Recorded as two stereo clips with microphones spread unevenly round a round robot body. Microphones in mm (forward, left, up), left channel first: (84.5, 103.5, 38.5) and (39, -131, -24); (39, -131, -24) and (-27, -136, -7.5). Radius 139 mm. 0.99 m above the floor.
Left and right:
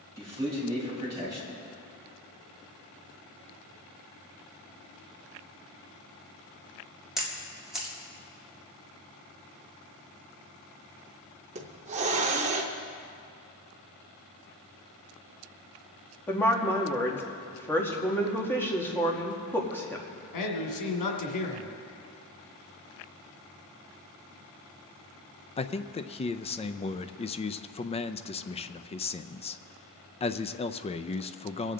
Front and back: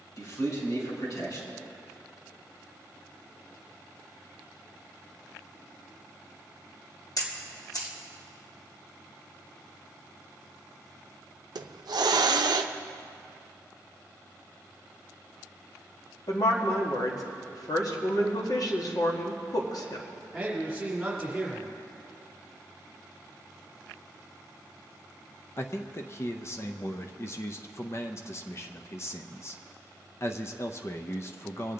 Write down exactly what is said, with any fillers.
You flew to me for protection. But mark my words, the first woman who fishes for him hooks him. And you seem not to hear him. I think that here the same word is used for man's dismission of his sins, as is elsewhere used for God's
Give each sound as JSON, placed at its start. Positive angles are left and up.
{"t": 0.2, "sound": "a man speaking", "azimuth_deg": -25, "distance_m": 5.5}
{"t": 7.2, "sound": "a camera shutter", "azimuth_deg": -15, "distance_m": 2.5}
{"t": 11.6, "sound": "a hiss", "azimuth_deg": -155, "distance_m": 0.6}
{"t": 16.3, "sound": "a woman speaking", "azimuth_deg": -5, "distance_m": 2.0}
{"t": 20.3, "sound": "a man speaking", "azimuth_deg": 95, "distance_m": 2.0}
{"t": 25.6, "sound": "a man speaking", "azimuth_deg": 5, "distance_m": 0.6}